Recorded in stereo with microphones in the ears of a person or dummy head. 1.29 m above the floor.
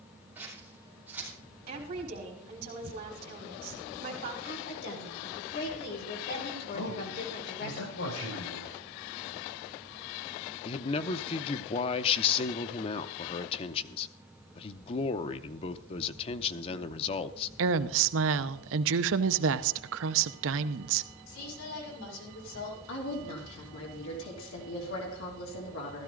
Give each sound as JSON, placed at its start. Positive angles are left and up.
{"t": 0.3, "sound": "scissors", "side_deg": -10, "distance_m": 4.5}
{"t": 1.7, "sound": "a woman speaking", "side_deg": -45, "distance_m": 3.5}
{"t": 4.4, "sound": "a woman speaking", "side_deg": 55, "distance_m": 5.0}
{"t": 6.7, "sound": "a man speaking", "side_deg": 80, "distance_m": 8.5}
{"t": 10.7, "sound": "a man speaking", "side_deg": 35, "distance_m": 0.7}
{"t": 17.6, "sound": "a woman speaking", "side_deg": -70, "distance_m": 0.8}
{"t": 21.3, "sound": "a woman speaking", "side_deg": 80, "distance_m": 8.0}
{"t": 22.9, "sound": "a woman speaking", "side_deg": 70, "distance_m": 3.0}